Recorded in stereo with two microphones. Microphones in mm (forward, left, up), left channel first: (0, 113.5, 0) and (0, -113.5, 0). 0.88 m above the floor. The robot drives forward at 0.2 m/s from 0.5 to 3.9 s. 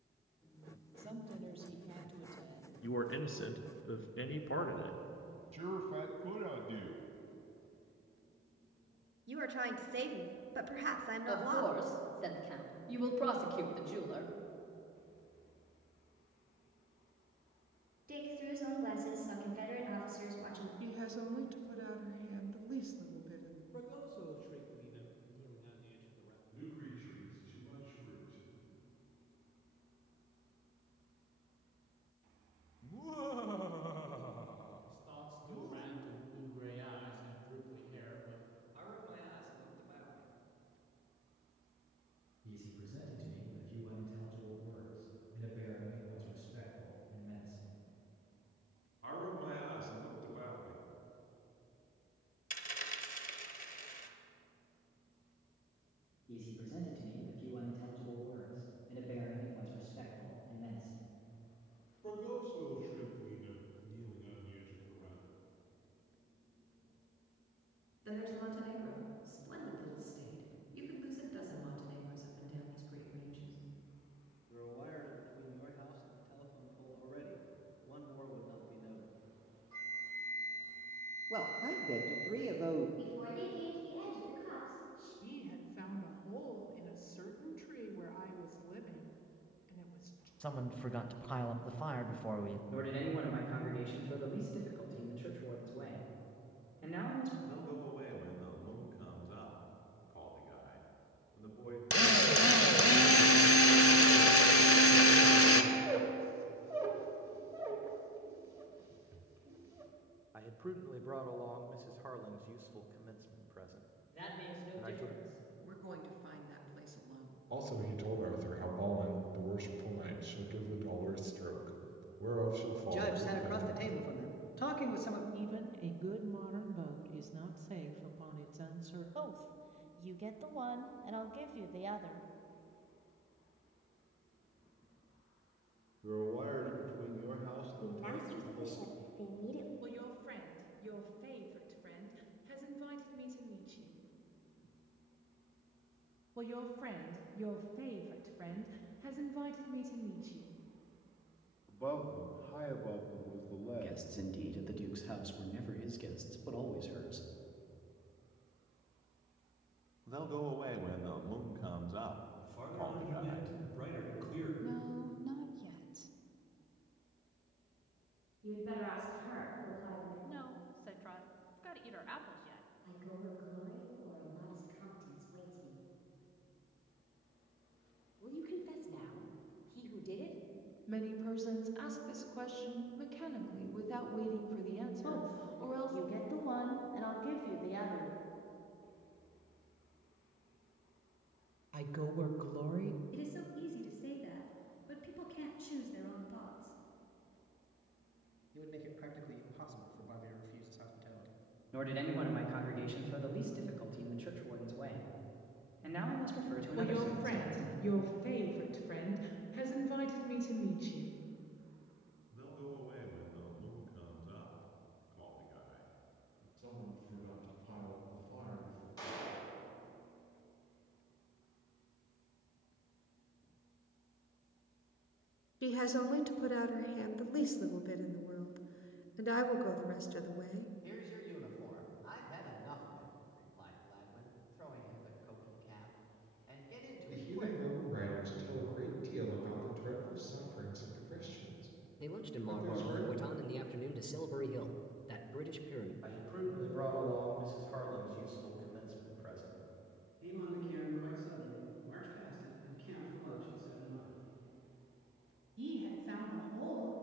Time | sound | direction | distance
1.0 | a woman speaking | 25° right (ahead or behind) | 1.0 m
2.8 | a man speaking | 65° left (ahead or behind) | 0.6 m
5.5 | a man speaking | 30° right (ahead or behind) | 0.7 m
9.3 | a woman speaking | 55° right (ahead or behind) | 0.7 m
11.3 | a woman speaking | centre (ahead or behind) | 1.6 m
18.1 | a woman speaking | 40° right (ahead or behind) | 2.5 m
20.8 | a woman speaking | 75° right (ahead or behind) | 1.0 m
23.7 | a man speaking | 35° left (ahead or behind) | 0.9 m
26.5 | a man speaking | 10° left (ahead or behind) | 3.5 m
32.8 | laughter | 15° left (ahead or behind) | 0.6 m
34.9 | a man speaking | 20° right (ahead or behind) | 2.5 m
38.7 | a man speaking | 30° right (ahead or behind) | 2.5 m
42.4 | a man speaking | 70° right (ahead or behind) | 3 m
49.0 | a man speaking | 65° right (ahead or behind) | 2.5 m
52.5 | a dropped coin | 35° left (ahead or behind) | 0.7 m
56.3 | a man speaking | 30° left (ahead or behind) | 1.8 m
62.0 | a man speaking | 35° left (ahead or behind) | 3.5 m
68.0 | a woman speaking | 70° right (ahead or behind) | 3 m
74.5 | a man speaking | 35° left (ahead or behind) | 1.3 m
79.7 | a flute | 20° left (ahead or behind) | 1.0 m
81.3 | a man speaking | 15° right (ahead or behind) | 0.6 m
83.0 | a woman speaking | 65° right (ahead or behind) | 2 m
85.2 | a woman speaking | 40° left (ahead or behind) | 1.1 m
90.4 | a man speaking | 5° left (ahead or behind) | 0.6 m
92.7 | a man speaking | 35° left (ahead or behind) | 2 m
97.4 | a man speaking | 45° left (ahead or behind) | 1.9 m
101.9 | a drill | 80° left | 0.6 m
105.7 | a squeak | 10° right (ahead or behind) | 1.3 m
110.3 | a man speaking | 10° right (ahead or behind) | 0.6 m
114.1 | a woman speaking | 30° left (ahead or behind) | 2.5 m
115.6 | a woman speaking | 65° right (ahead or behind) | 1.2 m
117.5 | a man speaking | 50° right (ahead or behind) | 1.2 m
122.9 | a man speaking | 45° left (ahead or behind) | 1.0 m
125.3 | a woman speaking | 30° right (ahead or behind) | 0.5 m
129.2 | a woman speaking | 30° right (ahead or behind) | 0.5 m
136.0 | a man speaking | 30° right (ahead or behind) | 0.8 m
137.8 | a woman speaking | 35° left (ahead or behind) | 0.7 m
139.8 | a woman speaking | 55° right (ahead or behind) | 1.1 m
146.4 | a woman speaking | 15° right (ahead or behind) | 0.6 m
151.7 | a man speaking | 10° left (ahead or behind) | 1.1 m
153.8 | a man speaking | 5° left (ahead or behind) | 1.1 m
160.1 | a man speaking | 15° right (ahead or behind) | 0.7 m
162.4 | a man speaking | centre (ahead or behind) | 3 m
164.6 | a woman speaking | 20° right (ahead or behind) | 0.6 m
168.4 | a woman speaking | 80° right | 2 m
170.2 | a woman speaking | 5° left (ahead or behind) | 0.8 m
172.8 | a woman speaking | 60° right (ahead or behind) | 2 m
178.2 | a woman speaking | 40° left (ahead or behind) | 1.6 m
180.9 | a woman speaking | centre (ahead or behind) | 1.4 m
185.0 | a woman speaking | 45° left (ahead or behind) | 0.8 m
191.7 | a woman speaking | 35° right (ahead or behind) | 0.6 m
193.1 | a woman speaking | 60° left (ahead or behind) | 1.6 m
198.5 | a man speaking | 55° right (ahead or behind) | 1.1 m
201.7 | a man speaking | 5° right (ahead or behind) | 1.6 m
206.8 | a woman speaking | 50° left (ahead or behind) | 1.0 m
212.3 | a man speaking | 75° right (ahead or behind) | 2.5 m
216.6 | a man speaking | 75° right (ahead or behind) | 3.5 m
219.0 | a gunshot | 15° left (ahead or behind) | 2 m
225.6 | a woman speaking | 65° left (ahead or behind) | 0.6 m
230.8 | a man speaking | 15° left (ahead or behind) | 2.5 m
237.1 | a man speaking | 45° right (ahead or behind) | 3 m
242.0 | a man speaking | 20° left (ahead or behind) | 0.6 m
246.0 | a man speaking | 5° right (ahead or behind) | 3.5 m
250.2 | a man speaking | 70° right (ahead or behind) | 2 m
255.6 | a woman speaking | 55° right (ahead or behind) | 1.6 m